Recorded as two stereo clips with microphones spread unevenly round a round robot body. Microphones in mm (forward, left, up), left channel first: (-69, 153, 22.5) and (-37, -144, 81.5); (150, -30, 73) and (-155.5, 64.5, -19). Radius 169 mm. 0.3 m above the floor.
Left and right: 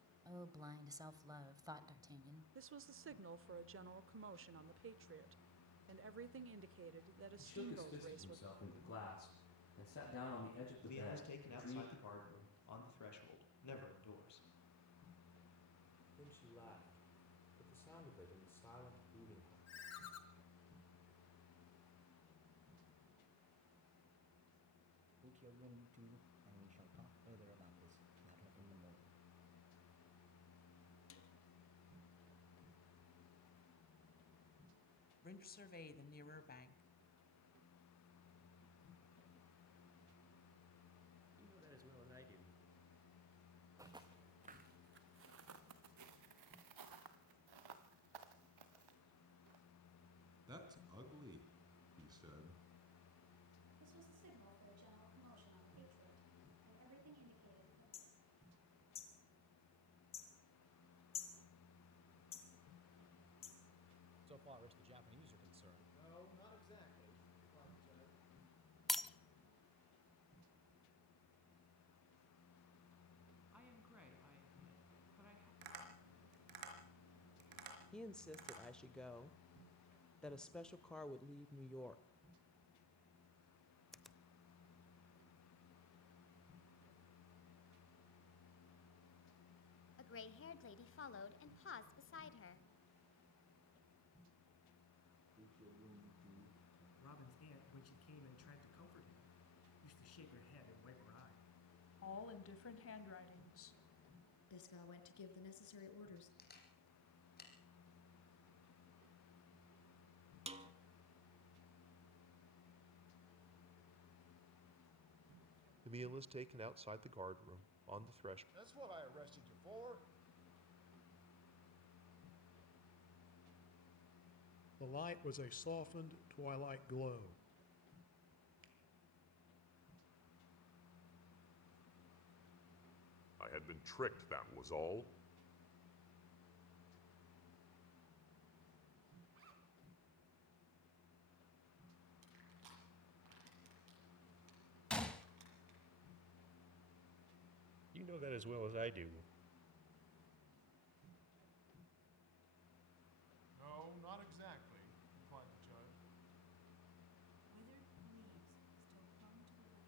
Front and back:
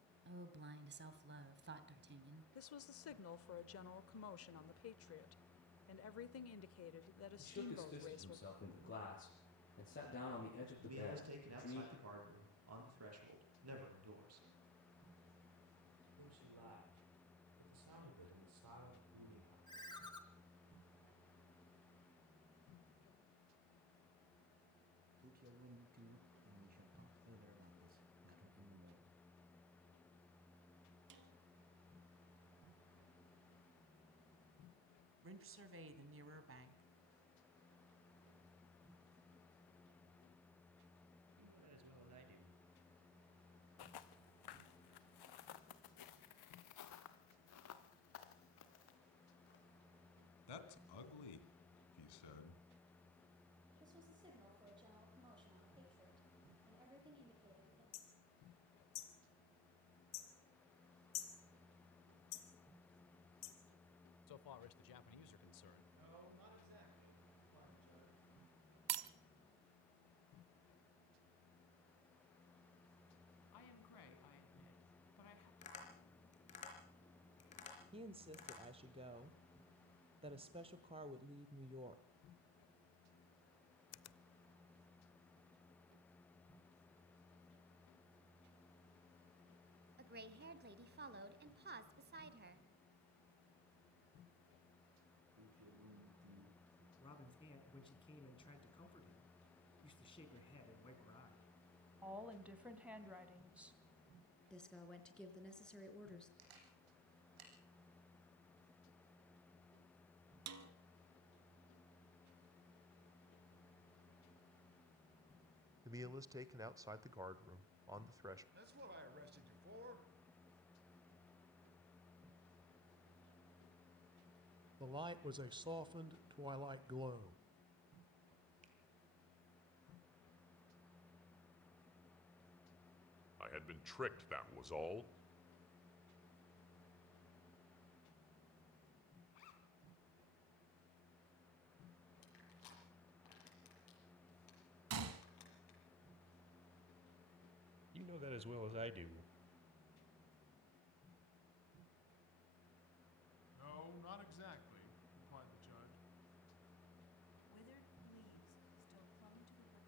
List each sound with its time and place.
0.2 s a woman speaking: 170° right, 2 m
2.5 s a woman speaking: 55° right, 1.0 m
7.4 s a man speaking: 40° left, 9 m
10.8 s a man speaking: 120° left, 7.5 m
16.2 s a man speaking: straight behind, 9 m
19.7 s a ringtone: 65° left, 3 m
25.2 s a man speaking: 155° right, 2.0 m
31.1 s a snare drum: 140° left, 2.5 m
35.2 s a woman speaking: 140° left, 2.5 m
41.4 s a man speaking: 165° right, 4.5 m
43.8 s footsteps: 5° right, 1.8 m; by 49.6 s 75° right, 3.5 m
50.5 s a man speaking: 5° right, 3.5 m
53.8 s a woman speaking: 120° right, 8 m
57.9 s hammering: 25° left, 3 m
64.3 s a man speaking: 5° right, 1.3 m
65.9 s a man speaking: 170° left, 7 m
68.9 s breaking glass: straight behind, 1.0 m
73.5 s a woman speaking: 5° left, 3 m
75.6 s tapping: 90° right, 4.5 m
77.9 s a woman speaking: 165° left, 1.4 m
83.9 s a finger snap: 25° left, 0.8 m
90.0 s a woman speaking: 125° left, 1.7 m
95.4 s a man speaking: 155° right, 8.5 m
97.0 s a man speaking: 60° left, 4.5 m
102.0 s a woman speaking: 90° left, 2.5 m
104.5 s a woman speaking: 75° left, 4 m
106.4 s a camera shutter: 155° left, 5 m
110.5 s a snare drum: 155° right, 1.5 m
115.8 s a man speaking: 160° right, 1.1 m
118.5 s a man speaking: 165° right, 2.5 m
124.8 s a man speaking: 120° left, 1.2 m
128.6 s a finger snap: 135° right, 3 m
133.4 s a man speaking: 120° left, 1.0 m
139.3 s a zipper: 30° right, 3.5 m
142.2 s crushing: 50° right, 7.5 m
144.9 s a gunshot: 175° left, 1.8 m
147.9 s a man speaking: 155° right, 1.2 m
153.6 s a man speaking: 70° right, 2 m
157.5 s a woman speaking: 40° right, 2.5 m